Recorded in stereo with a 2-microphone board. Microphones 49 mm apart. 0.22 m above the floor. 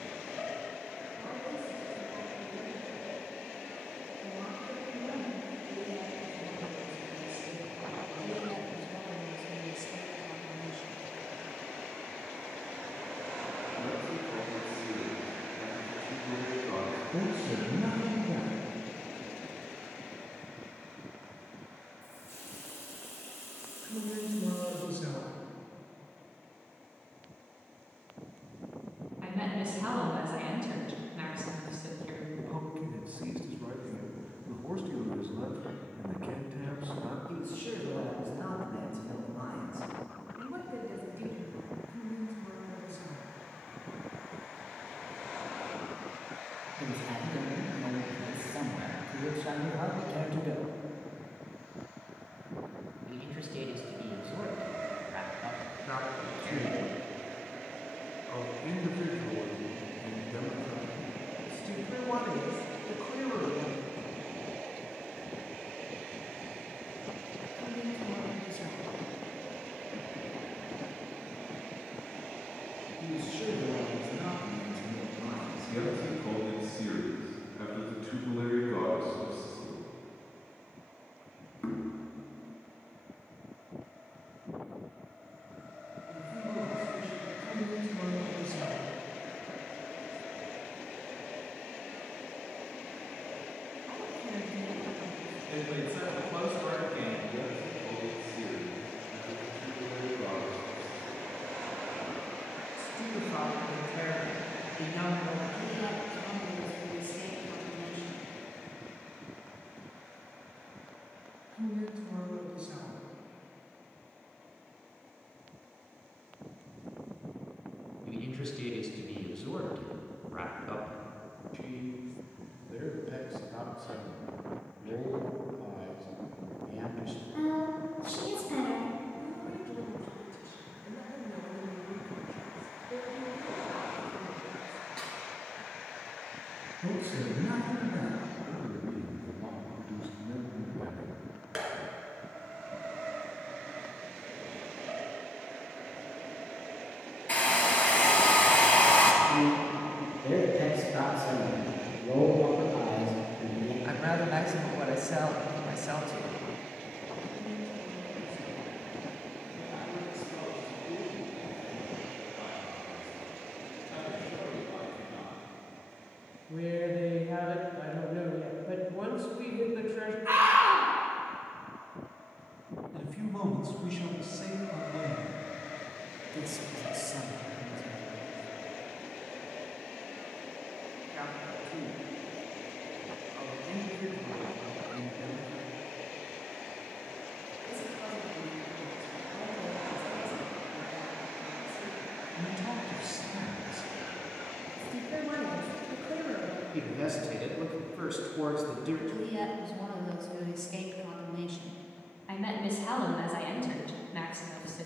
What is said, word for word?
I met Miss Hallam as I entered, Maxim stood through. Pumpkin had seized his right hand, the horse dealer his left, and the cat-tab stopped. He was sure that I was not the man to know the lines. And what good does it do to him? Who means more of his own? It was at an old place somewhere, to which I would hardly care to go. The interstate is to be absorbed, wrapped up, not carried. Of individualism and democracy. The stupider one is, the clearer one. Coming tomorrow is wrong. He was sure that I was not the man to make lines. The others called it Ceres, after the tutelary goddess of Sicily. They played such a close hard game. Yes, called it Ceres, after the tutelary goddess of Sicily. Stupefied and terror, the young woman he had tumbled to escape comprehension. Who knew tomorrow would be sound? The interstate is to be absorbed, wrapped up. Gee, there are pecks outside. Roll eyes, the actress. Uh, she is better. Folks say nothing about it. The law produced nothing better. There are texts outside. Roll over eyes. I'm rather maximum what I sell, I sell to you. Where they have it, I don't know yet. But once we hit the treasure... Ah! In a few moments, we shall be safe on land. This is the sun. Chapter two. Peter hesitated, looking first towards the dirt. Juliet was one of those who had escaped condemnation. I met Miss Hallam as I entered, Maximov said.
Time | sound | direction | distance
1.2 | a woman speaking | 20° right (ahead or behind) | 2.5 m
5.6 | a woman speaking | 40° right (ahead or behind) | 3 m
8.2 | a woman speaking | 15° left (ahead or behind) | 1.0 m
13.8 | a man speaking | 40° left (ahead or behind) | 3 m
17.1 | a man speaking | 20° right (ahead or behind) | 2 m
22.0 | a running tap | 65° left (ahead or behind) | 1.7 m
23.8 | a man speaking | 45° left (ahead or behind) | 2.5 m
29.2 | a woman speaking | 25° right (ahead or behind) | 2.5 m
32.4 | a man speaking | 30° right (ahead or behind) | 1.1 m
37.3 | a man speaking | 50° left (ahead or behind) | 3 m
40.4 | a woman speaking | 50° right (ahead or behind) | 2 m
41.9 | a man speaking | 55° left (ahead or behind) | 2.5 m
46.8 | a man speaking | 30° right (ahead or behind) | 1.2 m
53.1 | a man speaking | 30° right (ahead or behind) | 1.2 m
55.9 | a man speaking | 45° left (ahead or behind) | 1.6 m
61.5 | a woman speaking | 35° left (ahead or behind) | 1.3 m
67.5 | a man speaking | 30° left (ahead or behind) | 1.1 m
73.0 | a man speaking | 5° left (ahead or behind) | 3.5 m
75.7 | a man speaking | 45° left (ahead or behind) | 1.6 m
81.6 | knocking | 45° left (ahead or behind) | 1.7 m
86.1 | a man speaking | 25° right (ahead or behind) | 3 m
87.4 | a man speaking | 30° left (ahead or behind) | 1.8 m
93.9 | a woman speaking | 30° right (ahead or behind) | 1.6 m
95.5 | a woman speaking | 40° right (ahead or behind) | 2 m
97.3 | a man speaking | 60° left (ahead or behind) | 3.5 m
102.8 | a woman speaking | 55° left (ahead or behind) | 2 m
105.5 | a woman speaking | 40° left (ahead or behind) | 1.8 m
111.5 | a man speaking | 25° right (ahead or behind) | 1.9 m
118.1 | a man speaking | 15° left (ahead or behind) | 1.6 m
121.5 | a man speaking | centre (ahead or behind) | 1.1 m
127.3 | a woman speaking | 40° left (ahead or behind) | 3 m
129.1 | a woman speaking | 60° left (ahead or behind) | 2.5 m
135.0 | a snare drum | 20° left (ahead or behind) | 1.9 m
136.8 | a man speaking | 50° right (ahead or behind) | 2 m
138.5 | a man speaking | 25° right (ahead or behind) | 1.1 m
141.6 | tapping | 5° right (ahead or behind) | 2.5 m
147.3 | a hair dryer | 35° left (ahead or behind) | 1.2 m
149.2 | a man speaking | 65° left (ahead or behind) | 3 m
153.8 | a woman speaking | 15° right (ahead or behind) | 0.9 m
157.2 | a man speaking | 50° right (ahead or behind) | 2.5 m
159.6 | a man speaking | 75° left (ahead or behind) | 3.5 m
166.5 | a woman speaking | centre (ahead or behind) | 1.1 m
170.2 | a scream | 55° right (ahead or behind) | 2.5 m
172.9 | a man speaking | 15° left (ahead or behind) | 1.5 m
176.3 | a man speaking | 5° right (ahead or behind) | 1.2 m
181.1 | a man speaking | 45° right (ahead or behind) | 1.4 m
187.7 | a woman speaking | 55° left (ahead or behind) | 2.5 m
192.4 | a man speaking | 10° right (ahead or behind) | 1.2 m
194.8 | a woman speaking | 50° right (ahead or behind) | 2 m
196.7 | a man speaking | 5° right (ahead or behind) | 1.6 m
199.1 | a woman speaking | 10° left (ahead or behind) | 1.6 m
202.3 | a woman speaking | 40° left (ahead or behind) | 1.5 m